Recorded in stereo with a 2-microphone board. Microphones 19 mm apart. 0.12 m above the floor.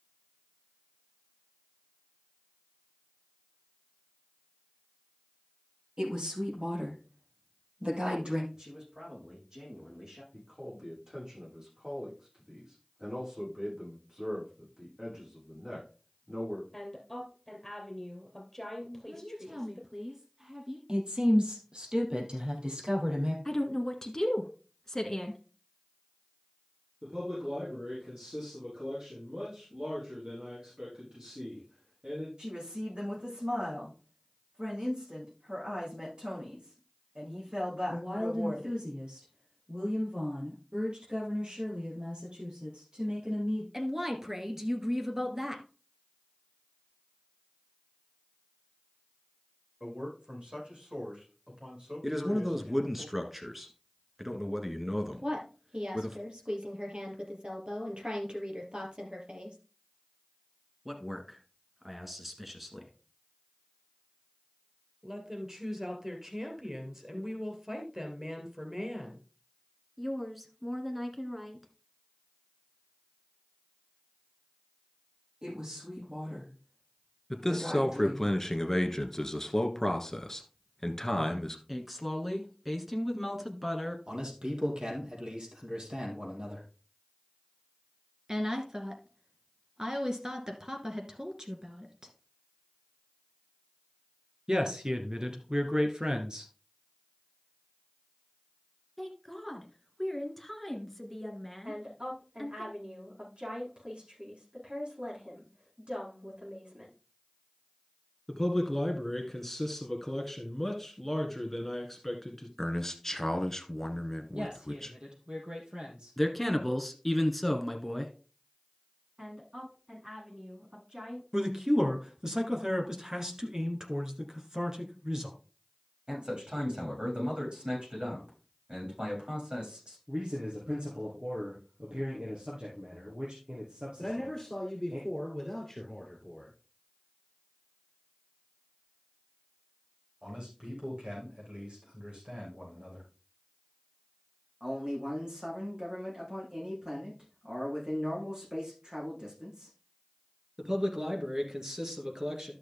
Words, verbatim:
It was sweet water. The guide drank. She was probably genuinely shocked. He called the attention of his colleagues to these and also bade them observe that the edges of the neck nowhere. And up an avenue of giant place Will you tell trees. me, please? Have you? It seems stupid to have discovered America. I don't know what to do, said Anne. The public library consists of a collection much larger than I expected to see, and it... She received them with a smile. For an instant, her eyes met Tony's, and he fell back. A wild rewarded. enthusiast, William Vaughan, urged Governor Shirley of Massachusetts to make an immediate... And why, pray, do you grieve about that? A work from such a source upon so... It is one of those wooden structures. I don't know whether you know them. What? He asked her, squeezing her hand with his elbow and trying to read her thoughts in her face. What work? I asked suspiciously. Let them choose out their champions, and we will fight them man for man. Yours, more than I can write. It was sweet water. But this self-replenishing of agents is a slow process, and time is... Egg slowly, basting with melted butter. Honest people can, at least, understand one another. And I thought... I always thought that Papa had told you about it. Yes, he admitted. We're great friends. Thank God! We're in time, said the young man. And up an and avenue of giant place trees, the Paris led him, dumb with amazement. The public library consists of a collection much larger than I expected to... Earnest, childish wonderment with yes, which... Yes, he admitted. We're great friends. They're cannibals, even so, my boy. And up an avenue of giant... For the cure, the psychotherapist has to aim towards the cathartic result. At such times, however, the mother snatched it up, and by a process... Reason is a principle of order appearing in a subject matter, which in its substance... But I never saw you before and... without your mortarboard. Honest people can, at least, understand one another. Only one sovereign government upon any planet, or within normal space travel distance. The public library consists of a collection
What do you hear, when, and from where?
6.0 s a woman speaking: 50° right (ahead or behind), 3.5 m; by 8.4 s 70° right (ahead or behind), 4.5 m
8.5 s a man speaking: 40° right (ahead or behind), 6 m
10.3 s a man speaking: 40° right (ahead or behind), 8 m
16.7 s a woman speaking: 5° left (ahead or behind), 2.5 m
18.9 s a woman speaking: 25° right (ahead or behind), 1.9 m
20.9 s a woman speaking: 55° right (ahead or behind), 3 m
23.4 s a woman speaking: 20° left (ahead or behind), 1.3 m
27.0 s a man speaking: 50° right (ahead or behind), 5.5 m
32.4 s a woman speaking: 60° right (ahead or behind), 7 m
37.9 s a woman speaking: 60° right (ahead or behind), 3 m
43.7 s a woman speaking: 20° right (ahead or behind), 1.6 m
49.8 s a man speaking: 70° right (ahead or behind), 6.5 m
52.0 s a man speaking: 10° right (ahead or behind), 1.5 m
55.2 s a woman speaking: 65° right (ahead or behind), 3 m
60.9 s a man speaking: 10° right (ahead or behind), 1.6 m
65.0 s a woman speaking: 25° right (ahead or behind), 2.5 m
70.0 s a woman speaking: 5° right (ahead or behind), 1.6 m
75.4 s a woman speaking: 35° right (ahead or behind), 6 m
77.3 s a man speaking: 20° left (ahead or behind), 1.4 m
81.7 s a woman speaking: 10° right (ahead or behind), 1.5 m
84.1 s a man speaking: 60° right (ahead or behind), 3.5 m
88.3 s a woman speaking: 35° right (ahead or behind), 1.9 m
94.5 s a man speaking: 45° right (ahead or behind), 1.6 m
99.0 s a woman speaking: centre (ahead or behind), 1.8 m
101.7 s a woman speaking: 75° right (ahead or behind), 5.5 m
108.3 s a man speaking: 5° left (ahead or behind), 1.6 m
112.6 s a man speaking: 20° left (ahead or behind), 1.2 m
114.3 s a man speaking: 65° right (ahead or behind), 4 m
116.2 s a man speaking: centre (ahead or behind), 1.4 m
119.2 s a woman speaking: 70° right (ahead or behind), 7 m
121.3 s a man speaking: 35° right (ahead or behind), 1.7 m
126.1 s a man speaking: 65° right (ahead or behind), 8 m
130.1 s a man speaking: 65° right (ahead or behind), 3 m
134.0 s a man speaking: 10° left (ahead or behind), 2 m
140.2 s a man speaking: 75° right (ahead or behind), 6 m
144.6 s a man speaking: 50° right (ahead or behind), 6.5 m
150.6 s a man speaking: 35° right (ahead or behind), 2 m